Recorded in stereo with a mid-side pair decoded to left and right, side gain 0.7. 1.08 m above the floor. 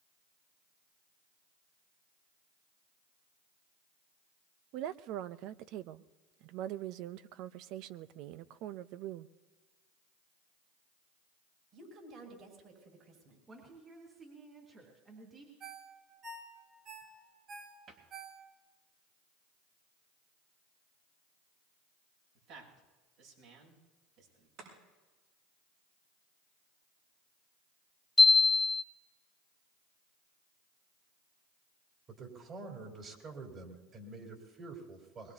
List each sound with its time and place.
4.7 s a woman speaking: 65° right, 0.7 m
11.7 s a woman speaking: 45° right, 6.5 m
13.5 s a woman speaking: 25° right, 3 m
15.6 s a ringtone: 45° right, 4 m
17.9 s a cupboard door: 45° right, 3.5 m
22.4 s a man speaking: 65° right, 9 m
24.6 s chopping: 60° right, 8 m
28.2 s a chime: 10° left, 1.7 m
32.1 s a man speaking: 35° right, 4 m